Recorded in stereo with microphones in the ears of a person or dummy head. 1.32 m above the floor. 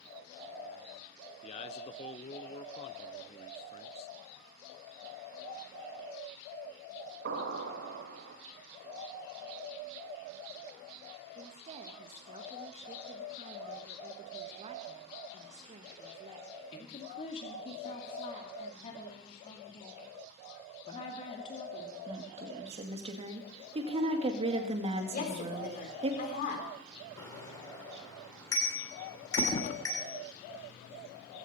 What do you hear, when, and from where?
1.4 s a man speaking: 30° left (ahead or behind), 0.7 m
7.2 s an explosion: 70° right (ahead or behind), 2.5 m
11.3 s a woman speaking: 35° right (ahead or behind), 1.8 m
16.7 s a woman speaking: 30° left (ahead or behind), 2 m
22.1 s a woman speaking: 30° right (ahead or behind), 2 m
25.1 s a woman speaking: 50° left (ahead or behind), 4 m
27.2 s a bicycle bell: 20° left (ahead or behind), 3 m
29.4 s a thud: 40° left (ahead or behind), 1.1 m